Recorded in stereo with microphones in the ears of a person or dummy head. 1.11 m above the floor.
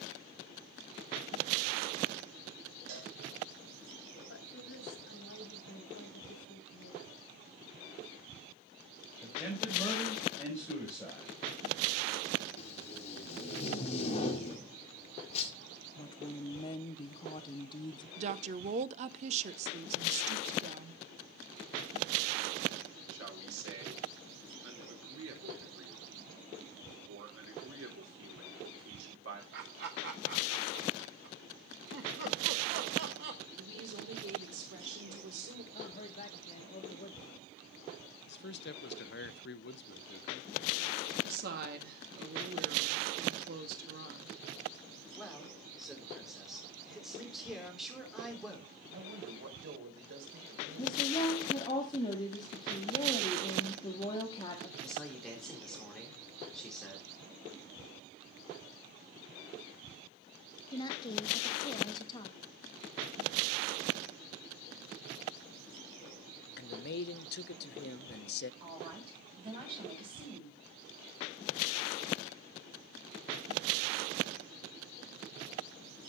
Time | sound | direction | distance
2.9 | a cowbell | 40° right (ahead or behind) | 4.5 m
4.3 | a woman speaking | 80° left | 5.5 m
9.2 | a man speaking | 10° left (ahead or behind) | 4.5 m
12.6 | tape being pulled | 40° left (ahead or behind) | 2 m
15.9 | a woman speaking | 25° left (ahead or behind) | 0.6 m
18.2 | a woman speaking | 40° right (ahead or behind) | 0.6 m
23.1 | a man speaking | 80° right | 3.5 m
29.5 | laughter | 65° right (ahead or behind) | 1.6 m
33.5 | a woman speaking | 80° right | 4 m
35.7 | a man speaking | 40° left (ahead or behind) | 1.2 m
38.3 | a man speaking | 55° left (ahead or behind) | 0.8 m
41.2 | a woman speaking | 60° right (ahead or behind) | 1.7 m
45.1 | a man speaking | centre (ahead or behind) | 4 m
48.9 | a man speaking | 75° right (ahead or behind) | 5 m
50.8 | a woman speaking | 30° left (ahead or behind) | 1.7 m
54.8 | a man speaking | centre (ahead or behind) | 3.5 m
60.7 | a woman speaking | 25° left (ahead or behind) | 1.0 m
66.6 | a man speaking | 55° left (ahead or behind) | 0.7 m
68.6 | a woman speaking | 35° right (ahead or behind) | 5.5 m